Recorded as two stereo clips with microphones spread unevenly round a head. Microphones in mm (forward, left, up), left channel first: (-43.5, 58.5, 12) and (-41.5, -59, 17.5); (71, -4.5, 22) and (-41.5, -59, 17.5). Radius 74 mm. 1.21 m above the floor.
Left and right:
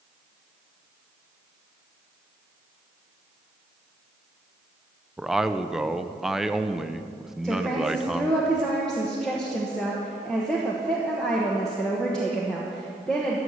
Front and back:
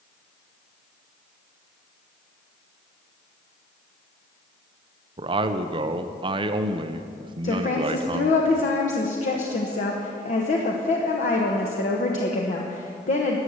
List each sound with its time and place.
5.2 s a man speaking: straight behind, 0.6 m
7.4 s a woman speaking: 5° left, 1.1 m